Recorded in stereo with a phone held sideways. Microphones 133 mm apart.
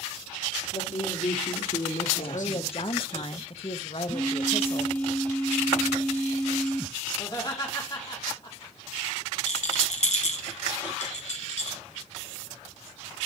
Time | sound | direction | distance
0.7 | a man speaking | 45° left (ahead or behind) | 2 m
2.2 | a woman speaking | 45° left (ahead or behind) | 0.7 m
4.1 | a phone buzzing | 10° left (ahead or behind) | 0.6 m
7.2 | laughter | 35° left (ahead or behind) | 2 m
9.5 | a rattle | 60° left (ahead or behind) | 1.2 m